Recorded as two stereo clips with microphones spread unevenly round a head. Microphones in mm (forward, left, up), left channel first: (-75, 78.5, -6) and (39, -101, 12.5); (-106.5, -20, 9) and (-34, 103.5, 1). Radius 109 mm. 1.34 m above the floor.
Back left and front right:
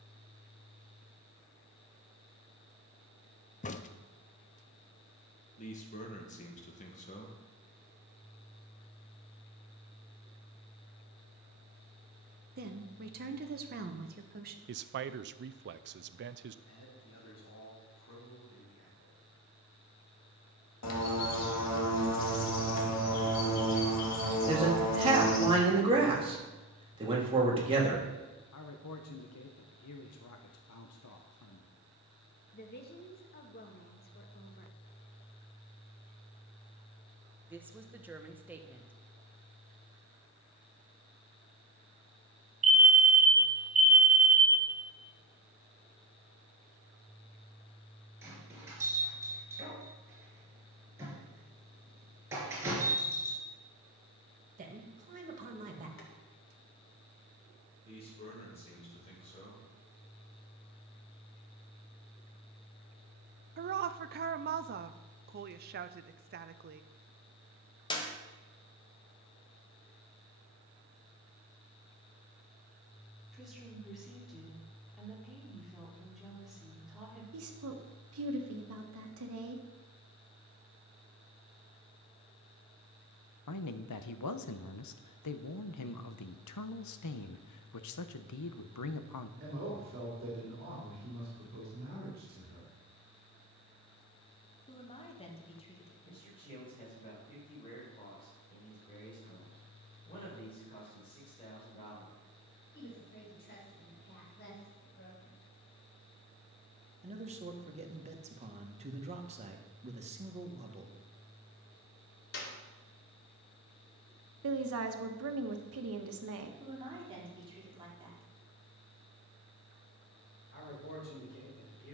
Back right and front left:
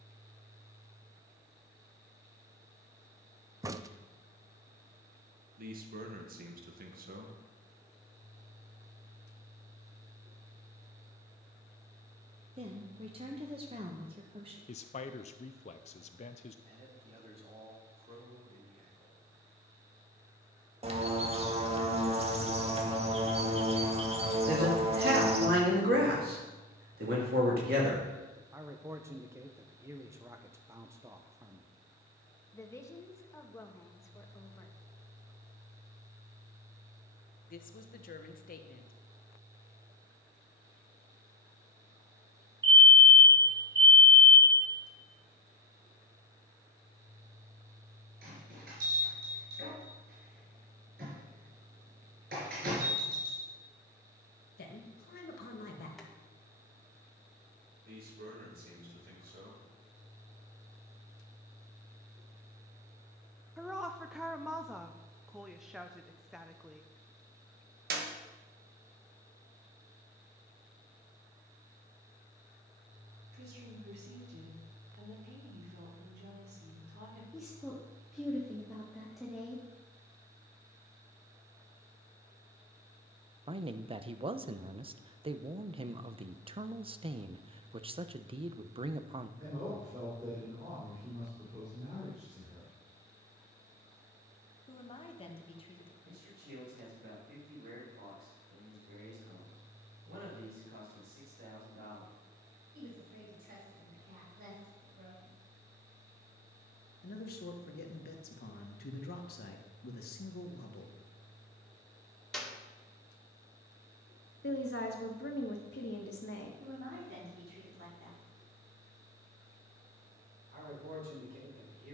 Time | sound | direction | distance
3.6 | a crack | 110° left | 0.6 m
5.6 | a man speaking | 65° left | 1.4 m
12.6 | a woman speaking | 5° right | 1.1 m
14.7 | a man speaking | 85° right | 0.5 m
16.6 | a man speaking | 105° left | 4 m
20.8 | a bird | 105° left | 1.8 m
24.5 | a man speaking | 10° left | 2.5 m
28.5 | a man speaking | 130° left | 0.9 m
32.5 | a woman speaking | 170° left | 1.6 m
37.5 | a woman speaking | 140° right | 1.1 m
42.6 | a fire alarm | straight ahead | 1.3 m
48.2 | a bell | 20° left | 3.5 m
54.6 | a woman speaking | 115° right | 2.0 m
56.0 | boiling | 150° left | 2 m
57.8 | a man speaking | 55° left | 6 m
63.6 | a woman speaking | 25° right | 0.5 m
67.9 | a clap | 50° left | 1.3 m
73.3 | a woman speaking | 30° left | 3 m
77.3 | a woman speaking | 30° right | 1.7 m
83.5 | a man speaking | 115° left | 0.8 m
89.4 | a man speaking | 5° right | 3 m
94.7 | a woman speaking | 175° right | 1.5 m
96.0 | a man speaking | 55° left | 5.5 m
102.7 | a woman speaking | 70° left | 6 m
107.0 | a man speaking | 120° right | 1.5 m
112.3 | a clap | 150° left | 2 m
114.4 | a woman speaking | 80° right | 1.3 m
116.6 | a woman speaking | 10° left | 2.5 m
120.5 | a man speaking | 75° left | 5 m